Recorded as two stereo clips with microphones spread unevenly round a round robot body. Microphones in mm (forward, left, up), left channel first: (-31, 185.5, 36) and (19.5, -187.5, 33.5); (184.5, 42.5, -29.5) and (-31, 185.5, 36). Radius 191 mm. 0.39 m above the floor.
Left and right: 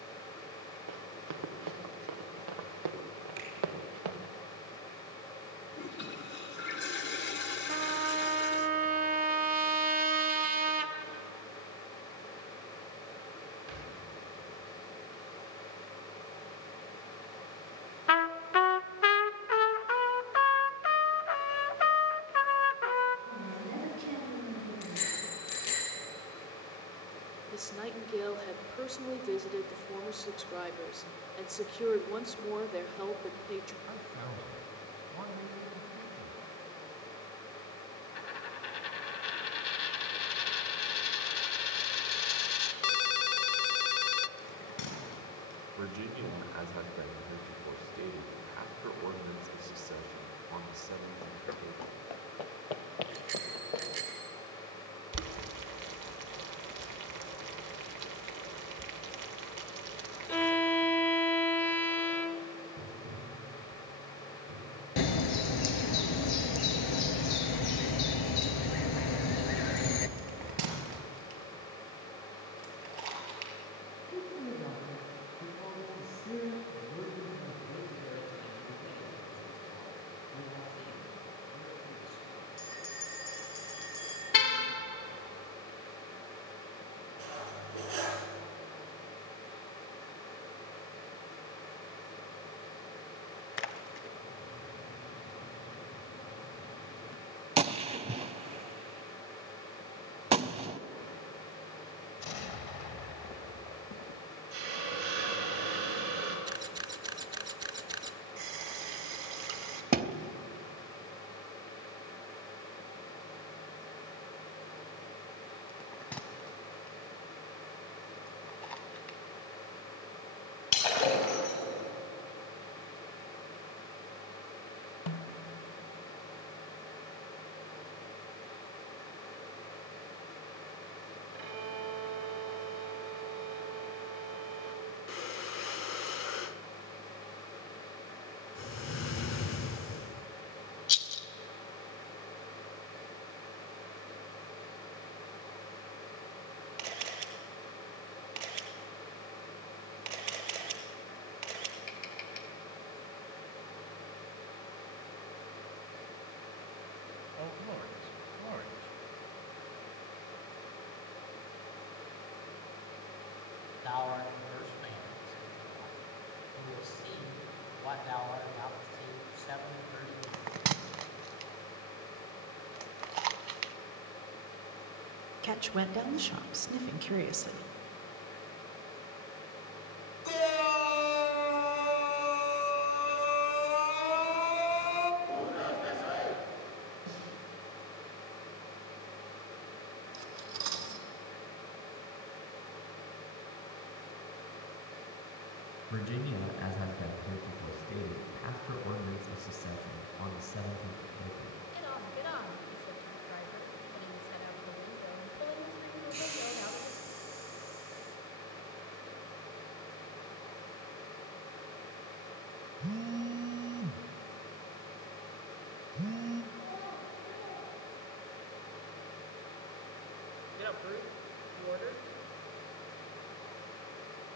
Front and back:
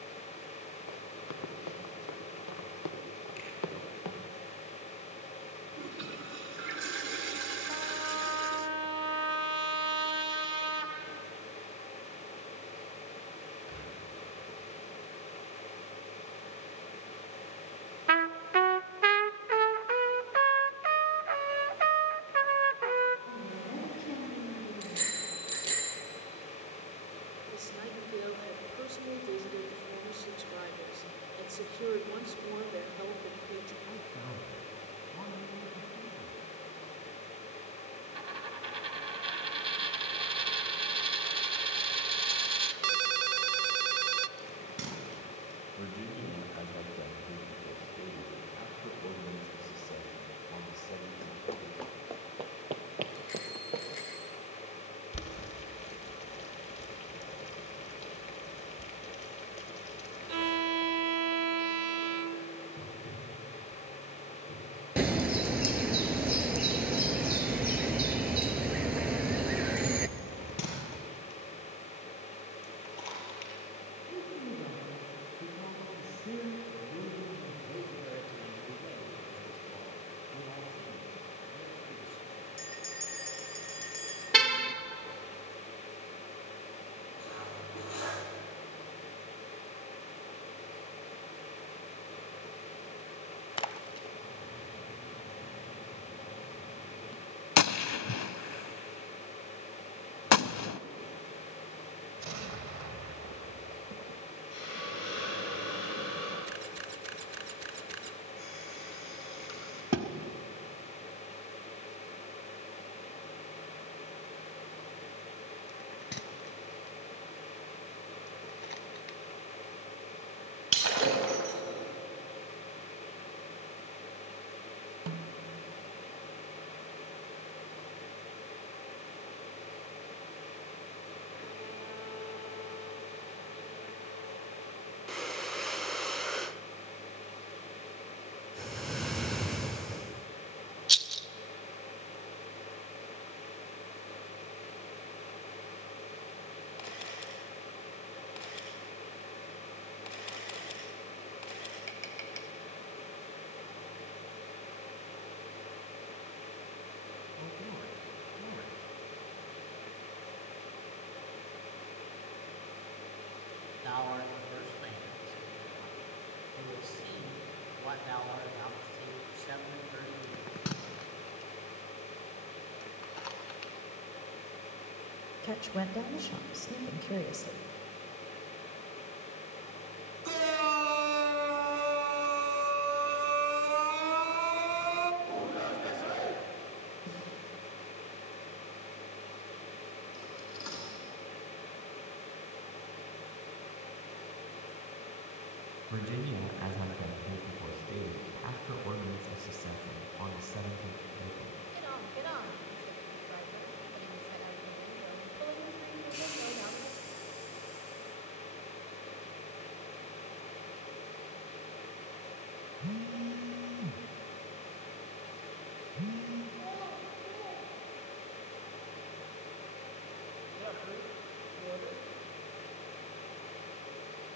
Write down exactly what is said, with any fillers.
Miss Nightingale had personally visited the former subscribers and secured once more their help and patronage. Virginia, as had been heretofore stated, after ordinance of secession on the seventeenth of April. Because the spirit moving in Elizabethtown remains its part in all things of American history. Thou art the first man, said Warlock, who has seen what thou art about to see for seven and thirty years. Ketch went down the shop, sniffing curiously. Virginia, as has been heretofore stated, passed her ordinance of secession on the seventeenth of April. Get on, get on, he said to the driver, putting his head out of the window and pulling the three-ruble note out of his pocket. Get up, brute, he ordered.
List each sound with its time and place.
0.9 s running footsteps: 30° right, 3 m; by 4.2 s 65° right, 3 m
3.4 s a finger snap: 75° right, 7.5 m
5.7 s a toilet flushing: 130° left, 1.2 m
7.7 s a trumpet: 130° right, 1.7 m
13.7 s a thud: 70° right, 9.5 m
18.1 s a trumpet: 95° left, 0.7 m
23.3 s a woman speaking: 35° right, 8 m
24.8 s a bicycle bell: 75° left, 8 m
27.5 s a woman speaking: 170° right, 1.5 m
33.9 s a man speaking: 105° right, 2.5 m
38.1 s a dropped coin: 75° left, 1.6 m
42.8 s a ringtone: 120° left, 0.6 m
44.4 s a bell: 110° left, 8.5 m
45.8 s a man speaking: 70° right, 2 m
51.2 s running footsteps: 15° left, 0.9 m; by 53.9 s 95° left, 3 m
53.1 s a bicycle bell: 90° right, 3.5 m
55.1 s boiling: 75° right, 1.6 m
60.3 s a violin: straight behind, 0.7 m
62.8 s tapping: 50° right, 5 m
65.0 s a bird: 60° left, 1.8 m
70.2 s a bell: 50° right, 4.5 m
74.1 s a woman speaking: 25° left, 4 m
77.6 s a man speaking: 45° left, 7.5 m
82.6 s a bell: 55° left, 4 m
84.3 s a car horn: 55° left, 3 m
87.2 s cutlery clinking: 85° right, 6.5 m
93.6 s a splash: 35° left, 1.3 m
97.6 s a gunshot: 5° right, 0.6 m
102.2 s an explosion: 125° left, 1.2 m
104.5 s a hiss: 60° right, 6 m
106.5 s a camera shutter: 160° right, 1.0 m
108.4 s a running tap: 90° right, 2.5 m
109.9 s a thud: 150° right, 0.9 m
115.7 s a bell: 10° left, 1.6 m
120.7 s breaking glass: 110° left, 6 m
125.1 s a snare drum: 125° left, 2.5 m
131.3 s a violin: 70° right, 3.5 m
135.1 s breathing: 45° left, 0.6 m
140.9 s a rattle: 55° left, 0.9 m
146.8 s a camera shutter: 80° right, 3 m
151.9 s tapping: 35° left, 2 m
157.4 s a man speaking: 70° right, 1.8 m
163.8 s a man speaking: 110° left, 3.5 m
170.2 s a bell: 85° right, 0.9 m
175.4 s a woman speaking: 85° right, 1.1 m
180.2 s a shout: 115° left, 4.5 m
185.2 s a shout: 40° left, 5 m
187.1 s a snare drum: 55° right, 6.5 m
190.1 s cutlery clinking: 85° right, 3 m
195.9 s a man speaking: 150° left, 2.0 m
201.7 s a woman speaking: 145° left, 2.0 m
206.1 s a hiss: 5° right, 7 m
212.8 s a phone buzzing: 155° right, 0.5 m
216.5 s a child speaking: 55° left, 8 m
220.6 s a woman speaking: 130° right, 1.7 m